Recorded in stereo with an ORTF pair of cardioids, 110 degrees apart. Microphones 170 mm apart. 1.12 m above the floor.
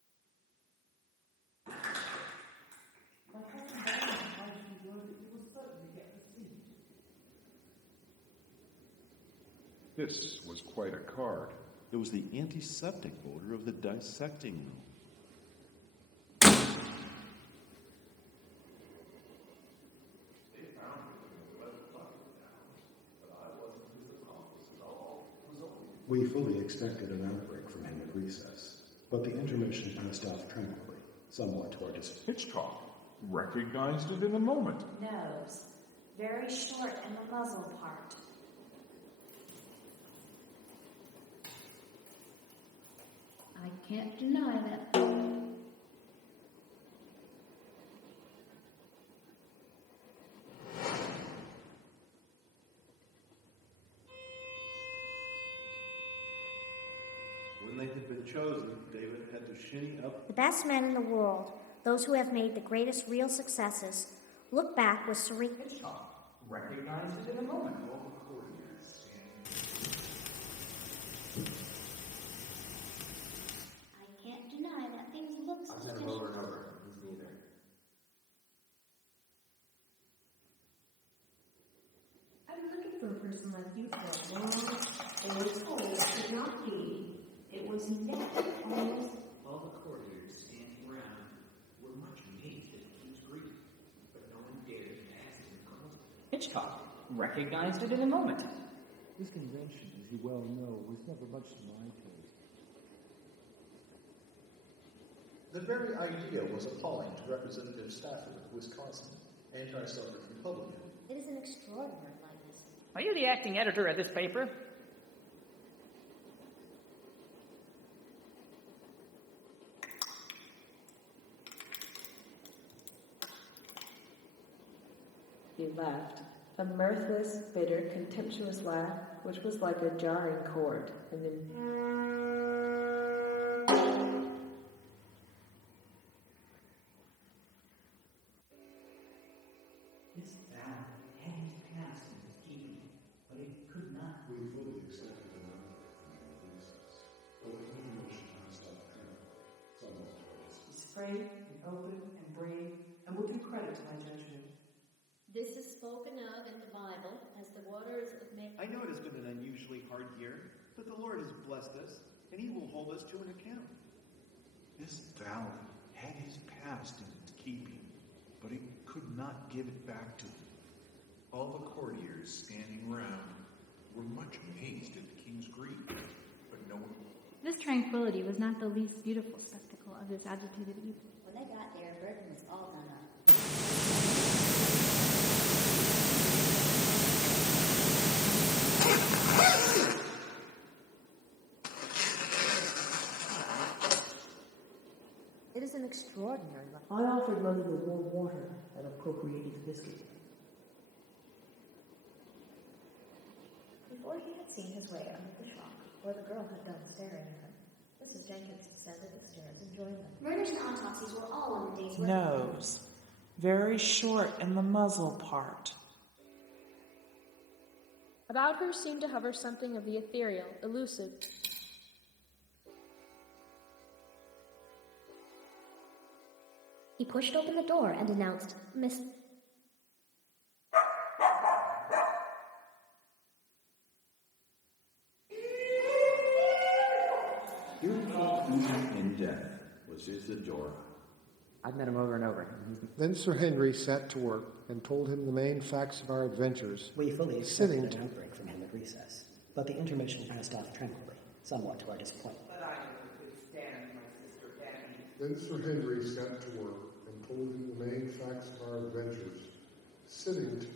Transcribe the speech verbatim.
This was quite a card. It was the antiseptic odor of the dissecting room. They found it in the web button down, but I wasn't his accomplice at all. It was only... We fully expected an outbreak from him at recess, but the intermission passed off tranquilly, somewhat to our disappointment. Hitchcock recognized it in a moment. Nose, very short in the muzzle part. I can't deny that. When they had been chosen, David had to shinny up. The best men in the world, those who have made the greatest real successes, look back with serene... Hitchcock recognized it in a moment. I've never over and over. He's neither. I've been looking for a person like you for a long, it was told it could not be. It was never almost. All the courtiers standing around were much amazed at the king's grief, but no one dared to ask him the cause. Hitchcock recognized it in a moment. This convention, as you well know, was never much to my taste. The very idea was appalling to Representative Stafford of Wisconsin, anti-suffrage Republican. It is an extraordinary likeness. Are you the acting editor of this paper? He laughed, a mirthless, bitter, contemptuous laugh, which was like a jarring chord, and then... Straight and open and brave, and will do credit to my judgment. This is spoken of in the Bible as the waters of May. I know it has been an unusually hard year, but the Lord has blessed us, and He will hold us to an account. This valley had his past in its keeping, but it could not give it back to him. All the courtiers standing round were much amazed at the king's grief, but no one... This tranquility was not the least beautiful spectacle of this agitated evening. When they got there, Burton was all done up. It is an extraordinary life. I offered Mother the warm water and appropriated the biscuit. Before he had seen his way under the shock, where the girl had done staring at him, Missus Jenkins descended the stairs and joined them. Murders and autopsies were all on the day's work. Nose, very short in the muzzle part. About her seemed to hover something of the ethereal, elusive. He pushed open the door and announced, Miss... Your conclusion in death was Isidora. I've met him over and over. Then Sir Henry sat to work and told him the main facts of our adventures. We fully expected an outbreak from him at recess, but the intermission passed off tranquilly, somewhat to our disappointment. But I could stand my sister Fanny. Then Sir Henry sat to work and told him the main facts of our adventures, sitting to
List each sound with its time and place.
1.7 s crumpling: 45° right, 5.5 m
3.3 s a woman speaking: 25° right, 4.5 m
10.0 s a man speaking: 5° right, 1.3 m
11.9 s a man speaking: 55° left, 0.7 m
16.4 s a door slam: 5° left, 0.6 m
20.5 s a man speaking: 60° right, 6 m
26.1 s a man speaking: 55° left, 1.4 m
32.3 s a man speaking: 25° left, 1.1 m
34.9 s a woman speaking: 65° right, 2.5 m
39.2 s typing on a keyboard: 25° right, 6 m
43.5 s a woman speaking: 60° left, 1.2 m
44.9 s a snare drum: 35° left, 0.7 m
50.5 s a whoosh: 60° left, 1.7 m
54.1 s a violin: 35° right, 4.5 m
57.6 s a man speaking: 60° right, 2 m
60.3 s a woman speaking: 50° left, 0.7 m
65.6 s a man speaking: 20° left, 3.5 m
67.8 s a man speaking: 20° right, 4.5 m
69.5 s a thud: 50° left, 1.6 m
73.9 s a woman speaking: 40° right, 3 m
75.7 s a man speaking: 5° right, 3 m
82.5 s a woman speaking: 65° right, 2.0 m
83.9 s cutlery clinking: 15° right, 3.5 m
85.2 s a woman speaking: 50° right, 6.5 m
88.1 s sawing: 20° left, 2 m
89.4 s a man speaking: 45° right, 3 m
96.3 s a man speaking: 40° right, 1.7 m
99.2 s a man speaking: 55° right, 0.8 m
105.5 s a man speaking: 25° right, 3.5 m
111.1 s a woman speaking: 25° right, 2 m
113.0 s a man speaking: 10° right, 0.8 m
119.8 s crushing: 35° left, 1.4 m
125.6 s a woman speaking: 35° left, 1.8 m
131.5 s a flute: 50° right, 3.5 m
133.7 s a snare drum: 25° right, 3.5 m
140.1 s a man speaking: 55° right, 4.5 m
144.2 s a man speaking: 65° right, 5.5 m
150.7 s a woman speaking: 50° right, 5.5 m
155.3 s a woman speaking: 30° right, 2.5 m
158.6 s a man speaking: 50° left, 1.7 m
164.8 s a man speaking: 5° left, 2 m
171.3 s a man speaking: 60° left, 1.9 m
175.9 s a whoosh: 10° right, 1.6 m
177.4 s a woman speaking: 5° left, 0.9 m
181.2 s a woman speaking: 50° right, 2.5 m
183.3 s a hiss: straight ahead, 0.7 m
188.8 s a zipper: 60° left, 0.7 m
195.5 s a woman speaking: 20° right, 0.8 m
196.9 s a woman speaking: 20° right, 1.8 m
203.9 s a woman speaking: 10° right, 4 m
210.2 s a woman speaking: 60° right, 4.5 m
212.0 s a woman speaking: 35° right, 0.7 m
218.3 s a woman speaking: 30° left, 0.7 m
221.2 s a dropped coin: 50° right, 1.7 m
227.0 s a woman speaking: 60° right, 1.0 m
230.7 s a dog barking: 45° left, 1.5 m
235.3 s a shout: 65° right, 7 m
237.8 s a man speaking: 25° left, 2.5 m
241.6 s a man speaking: 70° right, 0.6 m
243.0 s a man speaking: 30° right, 0.6 m
246.9 s a man speaking: 45° right, 1.3 m
252.5 s a woman speaking: 45° right, 6.5 m
255.2 s a man speaking: 25° left, 3 m